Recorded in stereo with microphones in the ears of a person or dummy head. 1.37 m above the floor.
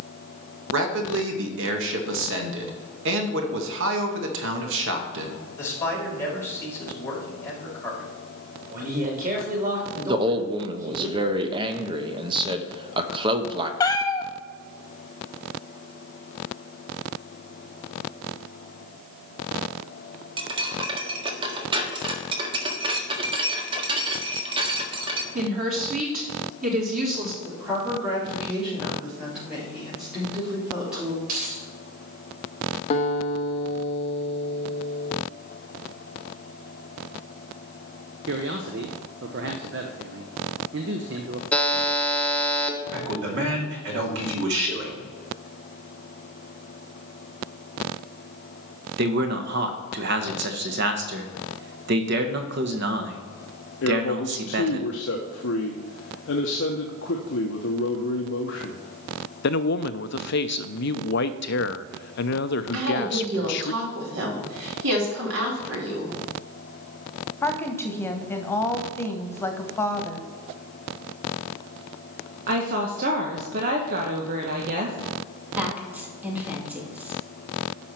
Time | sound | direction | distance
0.7 | a man speaking | 70° right (ahead or behind) | 1.8 m
5.6 | a man speaking | 20° left (ahead or behind) | 4.5 m
8.7 | a man speaking | 50° right (ahead or behind) | 3 m
10.1 | a man speaking | 25° right (ahead or behind) | 1.0 m
13.8 | a cat meowing | 25° left (ahead or behind) | 0.8 m
20.4 | cutlery clinking | 30° right (ahead or behind) | 1.4 m
25.4 | a woman speaking | 50° right (ahead or behind) | 2 m
27.4 | a woman speaking | 5° right (ahead or behind) | 3.5 m
31.2 | a dropped coin | 50° right (ahead or behind) | 3 m
32.9 | a guitar | 40° left (ahead or behind) | 0.9 m
38.3 | a man speaking | 65° right (ahead or behind) | 0.8 m
41.5 | a buzzer | 15° left (ahead or behind) | 1.5 m
42.9 | a man speaking | 80° right | 2.5 m
49.0 | a man speaking | 65° right (ahead or behind) | 1.3 m
53.8 | a man speaking | 70° left (ahead or behind) | 1.0 m
59.4 | a man speaking | 55° left (ahead or behind) | 0.5 m
62.7 | a woman speaking | 80° right | 3 m
67.4 | a woman speaking | 10° left (ahead or behind) | 1.1 m
72.5 | a woman speaking | 50° right (ahead or behind) | 1.3 m
75.5 | a woman speaking | 5° right (ahead or behind) | 2.5 m